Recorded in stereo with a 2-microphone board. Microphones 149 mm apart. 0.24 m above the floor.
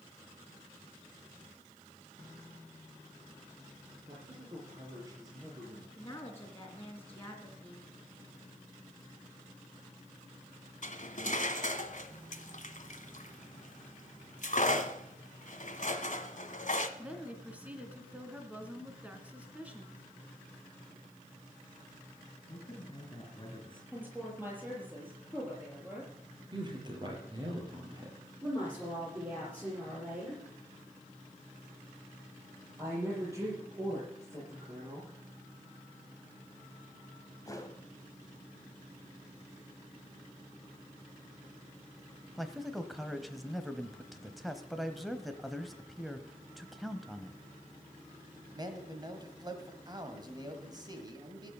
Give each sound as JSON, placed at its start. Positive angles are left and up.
{"t": 4.1, "sound": "a man speaking", "side_deg": -25, "distance_m": 7.0}
{"t": 5.9, "sound": "a woman speaking", "side_deg": 15, "distance_m": 3.0}
{"t": 10.8, "sound": "cutlery clinking", "side_deg": 60, "distance_m": 1.1}
{"t": 17.0, "sound": "a woman speaking", "side_deg": -10, "distance_m": 2.0}
{"t": 22.5, "sound": "a man speaking", "side_deg": 30, "distance_m": 3.0}
{"t": 23.9, "sound": "a woman speaking", "side_deg": -10, "distance_m": 7.0}
{"t": 26.5, "sound": "a man speaking", "side_deg": -30, "distance_m": 5.5}
{"t": 28.4, "sound": "a woman speaking", "side_deg": -10, "distance_m": 8.5}
{"t": 32.8, "sound": "a woman speaking", "side_deg": -20, "distance_m": 8.0}
{"t": 37.5, "sound": "a whoosh", "side_deg": 25, "distance_m": 1.6}
{"t": 42.4, "sound": "a man speaking", "side_deg": 0, "distance_m": 1.0}
{"t": 48.5, "sound": "a man speaking", "side_deg": -30, "distance_m": 1.7}